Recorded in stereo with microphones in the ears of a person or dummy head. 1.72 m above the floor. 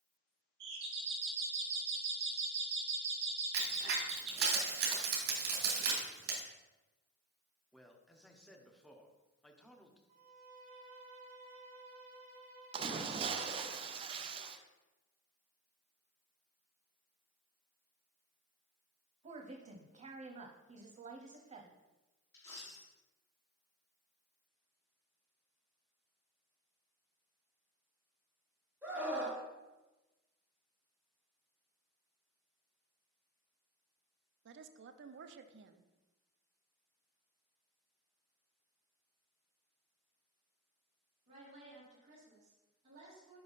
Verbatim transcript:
Well, as I said before, I toddled... Poor victim. Carry him up. He's as light as a feather. Let us go up and worship him. Right away after Christmas, and let us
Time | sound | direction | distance
0.6 | a doorbell | 40° right (ahead or behind) | 1.7 m
3.5 | a crack | 60° right (ahead or behind) | 2 m
7.7 | a man speaking | 10° left (ahead or behind) | 0.7 m
10.1 | a violin | 45° right (ahead or behind) | 1.4 m
12.7 | a splash | 30° right (ahead or behind) | 0.6 m
19.2 | a woman speaking | 30° right (ahead or behind) | 0.8 m
22.3 | a dropped coin | 15° left (ahead or behind) | 2.0 m
28.8 | a scream | 15° right (ahead or behind) | 2.5 m
34.5 | a woman speaking | 70° right (ahead or behind) | 0.6 m
41.3 | a woman speaking | 40° right (ahead or behind) | 1.9 m